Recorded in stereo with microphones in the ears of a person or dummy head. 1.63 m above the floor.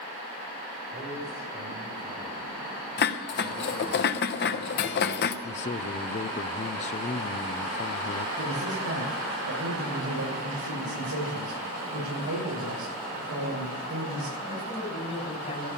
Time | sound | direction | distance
0.9 | a man speaking | 35° right (ahead or behind) | 6 m
3.0 | dishes clattering | 50° left (ahead or behind) | 0.9 m
5.4 | a man speaking | 35° left (ahead or behind) | 0.6 m
8.4 | a man speaking | 70° right (ahead or behind) | 7 m
14.4 | a man speaking | 30° left (ahead or behind) | 6.5 m